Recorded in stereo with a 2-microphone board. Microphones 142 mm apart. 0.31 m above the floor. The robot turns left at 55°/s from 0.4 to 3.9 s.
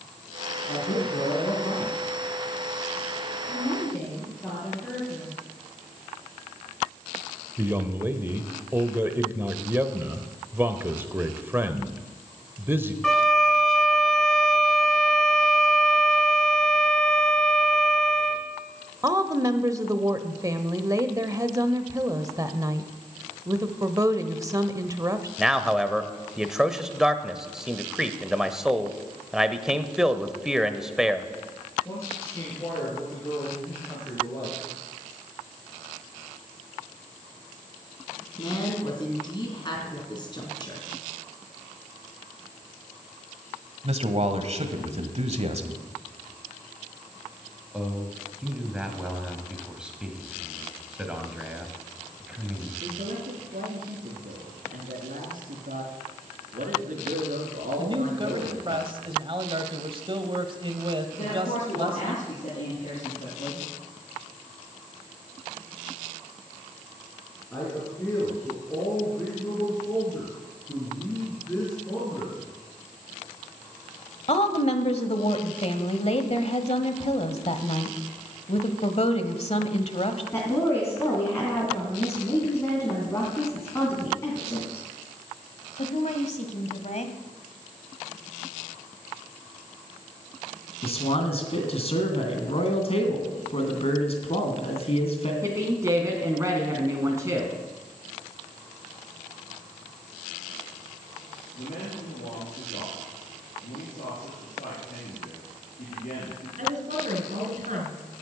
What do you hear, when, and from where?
0.7 s a man speaking: 85° left, 3 m; by 2.0 s 15° left, 3 m
3.5 s a woman speaking: 35° left (ahead or behind), 6.5 m; by 5.4 s 10° left (ahead or behind), 6.5 m
7.6 s a man speaking: 15° right (ahead or behind), 0.9 m
13.0 s a violin: 5° left (ahead or behind), 1.0 m
19.0 s a woman speaking: 25° right (ahead or behind), 0.9 m
25.4 s a man speaking: 5° right (ahead or behind), 0.9 m
31.9 s a man speaking: 20° left (ahead or behind), 5.5 m
38.4 s a woman speaking: 30° left (ahead or behind), 3 m
43.8 s a man speaking: 50° right (ahead or behind), 1.4 m
47.7 s a man speaking: 5° right (ahead or behind), 1.8 m
52.8 s a man speaking: 70° right (ahead or behind), 4 m
57.8 s a man speaking: 40° right (ahead or behind), 1.4 m
61.1 s a woman speaking: 55° left (ahead or behind), 8 m
67.5 s a man speaking: 15° left (ahead or behind), 5 m
74.3 s a woman speaking: 50° left (ahead or behind), 1.3 m
80.3 s a woman speaking: 20° left (ahead or behind), 3 m
85.8 s a woman speaking: 55° left (ahead or behind), 1.7 m
90.8 s a man speaking: 45° left (ahead or behind), 2.5 m
95.4 s a woman speaking: 20° right (ahead or behind), 2.5 m
101.5 s a man speaking: 70° left (ahead or behind), 6 m
106.6 s a woman speaking: 60° right (ahead or behind), 4.5 m